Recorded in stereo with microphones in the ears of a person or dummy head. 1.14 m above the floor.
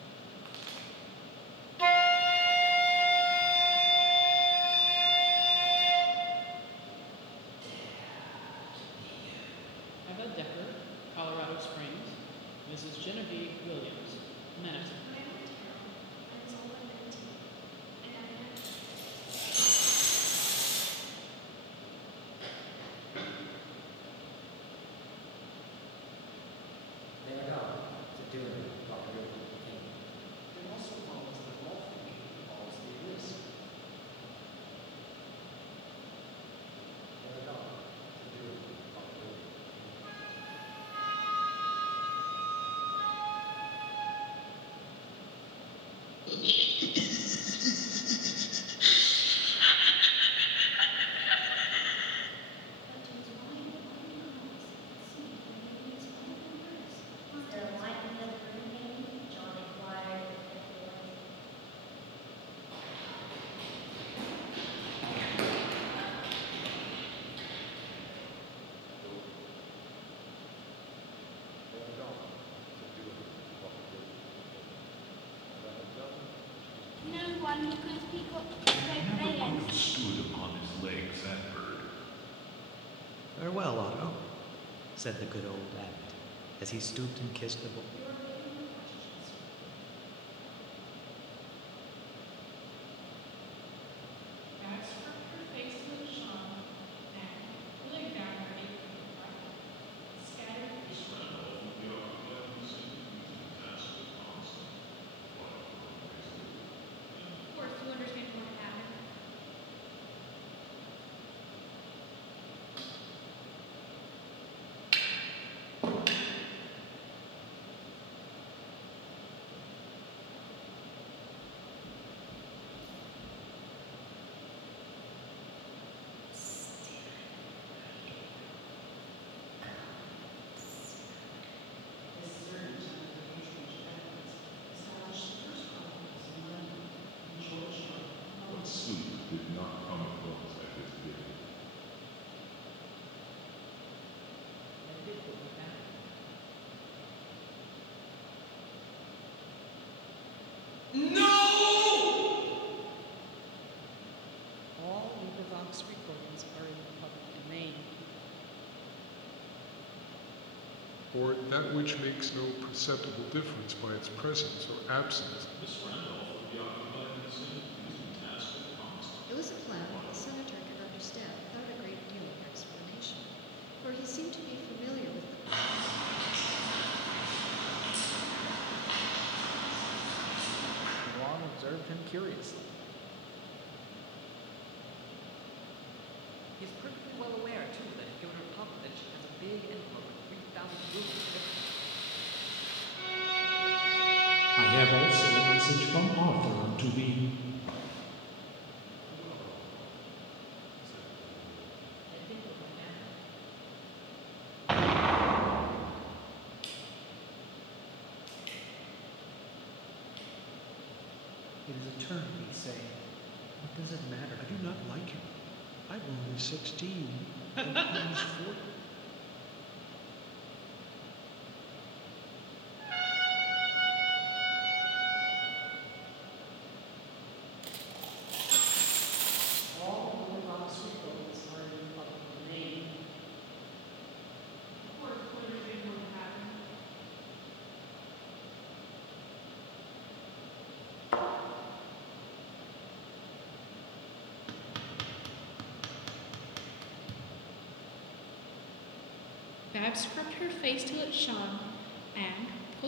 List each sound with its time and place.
0.5 s a pop: 20° right (ahead or behind), 0.6 m
1.8 s a flute: 5° left (ahead or behind), 0.7 m
7.6 s whispering: 25° right (ahead or behind), 3 m
10.1 s a woman speaking: 30° left (ahead or behind), 0.8 m
15.0 s a woman speaking: 80° right, 2 m
18.6 s a dropped coin: 30° left (ahead or behind), 1.8 m
22.4 s footsteps: 45° left (ahead or behind), 3.5 m
27.2 s a man speaking: 60° left (ahead or behind), 2 m
30.5 s a man speaking: 35° left (ahead or behind), 2 m
37.2 s a man speaking: 20° right (ahead or behind), 2.5 m
40.0 s a flute: centre (ahead or behind), 4 m
46.3 s laughter: 55° left (ahead or behind), 0.5 m
52.9 s a woman speaking: 80° left, 1.6 m
57.4 s a woman speaking: centre (ahead or behind), 1.8 m
62.7 s running footsteps: 5° right (ahead or behind), 2.5 m; by 68.3 s 25° right (ahead or behind), 3 m
69.0 s a microwave: 70° left (ahead or behind), 3 m
71.7 s a man speaking: 10° right (ahead or behind), 1.4 m
77.0 s a child speaking: 5° left (ahead or behind), 0.7 m
78.7 s a man speaking: 10° left (ahead or behind), 1.1 m
83.4 s a man speaking: centre (ahead or behind), 0.5 m
87.9 s a woman speaking: 20° right (ahead or behind), 2 m
94.6 s a woman speaking: 70° right (ahead or behind), 2 m
100.8 s a man speaking: 55° left (ahead or behind), 2.5 m
107.4 s a woman speaking: 55° left (ahead or behind), 1.4 m
112.8 s a snare drum: 10° right (ahead or behind), 0.6 m
114.9 s tapping: 20° right (ahead or behind), 1.4 m
121.4 s footsteps: 65° left (ahead or behind), 2.5 m; by 123.4 s 70° left (ahead or behind), 3 m
126.3 s whispering: 65° right (ahead or behind), 3 m
132.1 s a woman speaking: 50° left (ahead or behind), 2.5 m
138.5 s a man speaking: 25° left (ahead or behind), 0.8 m
144.8 s a man speaking: 15° right (ahead or behind), 0.9 m
150.9 s a shout: 75° left (ahead or behind), 2 m
154.8 s a woman speaking: 60° right (ahead or behind), 0.6 m
161.1 s a man speaking: 75° left (ahead or behind), 0.5 m
165.6 s a man speaking: 35° left (ahead or behind), 3.5 m
169.3 s a woman speaking: 45° left (ahead or behind), 0.7 m
175.5 s frying: 30° left (ahead or behind), 1.7 m
181.0 s a man speaking: 60° right (ahead or behind), 0.5 m
186.6 s a man speaking: 60° right (ahead or behind), 0.8 m
190.7 s sawing: 45° left (ahead or behind), 1.6 m
193.0 s a violin: 15° left (ahead or behind), 3.5 m
194.6 s a man speaking: 35° left (ahead or behind), 0.8 m
197.5 s a drawer: 55° left (ahead or behind), 0.8 m
199.0 s a man speaking: 55° right (ahead or behind), 3 m
202.1 s a man speaking: 50° right (ahead or behind), 1.3 m
204.7 s an explosion: 5° right (ahead or behind), 0.6 m
206.6 s a crack: 25° left (ahead or behind), 0.8 m
211.7 s a man speaking: 5° left (ahead or behind), 0.7 m
214.4 s a man speaking: centre (ahead or behind), 0.6 m
217.6 s laughter: centre (ahead or behind), 0.9 m
222.8 s a trumpet: 15° right (ahead or behind), 1.3 m
227.6 s a dropped coin: 35° right (ahead or behind), 0.6 m
229.7 s a woman speaking: 20° right (ahead or behind), 2.5 m
234.8 s a woman speaking: 80° left, 2.5 m
241.1 s a thud: 50° left (ahead or behind), 0.7 m
244.5 s hammering: 65° right (ahead or behind), 0.9 m
249.7 s a woman speaking: 45° left (ahead or behind), 0.6 m